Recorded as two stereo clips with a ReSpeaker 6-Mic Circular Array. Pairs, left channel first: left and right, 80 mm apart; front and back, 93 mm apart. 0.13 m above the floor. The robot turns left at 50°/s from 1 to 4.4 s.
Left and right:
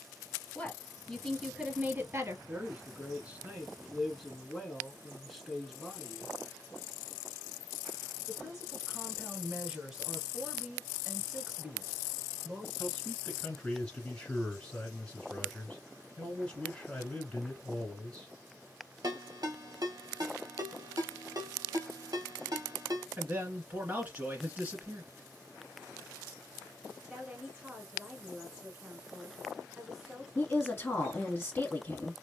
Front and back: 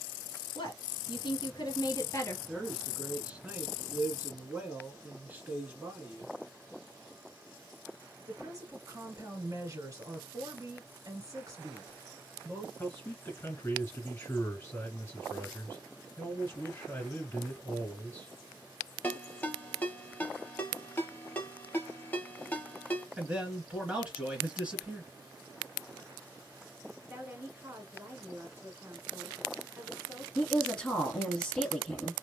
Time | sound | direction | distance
0.6 | a woman speaking | 10° left | 2.0 m
2.5 | a man speaking | 90° right | 1.2 m
8.3 | a woman speaking | 170° right | 2 m
12.8 | a man speaking | 25° left | 1.7 m
19.0 | a ringtone | 65° right | 1.1 m
23.2 | a man speaking | 120° right | 1.7 m
27.0 | a woman speaking | 165° right | 1.7 m
30.4 | a woman speaking | 75° left | 1.3 m